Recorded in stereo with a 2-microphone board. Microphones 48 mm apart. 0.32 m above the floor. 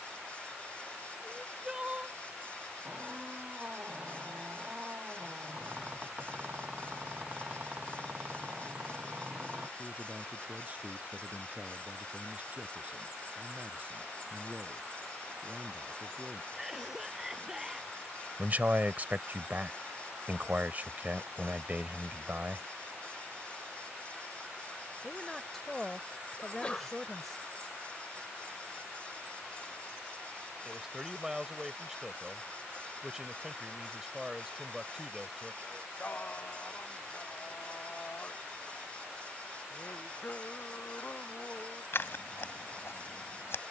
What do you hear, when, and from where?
1.2 s crying: 15° right (ahead or behind)
2.9 s a squeak: 30° right (ahead or behind)
9.8 s a man speaking: 30° right (ahead or behind)
16.5 s a cough: 5° right (ahead or behind)
18.4 s a man speaking: 35° right (ahead or behind)
25.0 s a woman speaking: centre (ahead or behind)
26.4 s a sneeze: 25° left (ahead or behind)
30.6 s a man speaking: 10° right (ahead or behind)
35.6 s singing: 35° left (ahead or behind)
41.9 s scissors: 55° left (ahead or behind)